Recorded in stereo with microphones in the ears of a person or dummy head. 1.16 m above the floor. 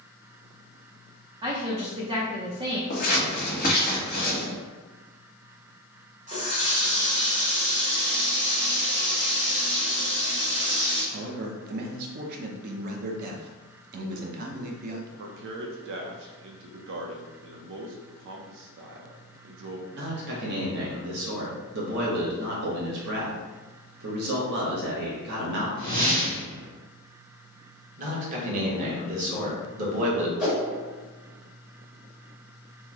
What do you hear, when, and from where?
1.4 s a woman speaking: 30° right (ahead or behind), 0.5 m
2.9 s scissors: 35° left (ahead or behind), 1.1 m
6.3 s a running tap: 45° right (ahead or behind), 0.9 m
11.1 s a man speaking: 45° right (ahead or behind), 0.6 m
15.2 s a man speaking: 75° right (ahead or behind), 0.5 m
19.9 s a man speaking: 50° right (ahead or behind), 0.9 m
25.8 s a whoosh: 40° right (ahead or behind), 0.7 m
28.0 s a man speaking: 35° right (ahead or behind), 1.1 m
30.4 s a whoosh: 5° right (ahead or behind), 0.9 m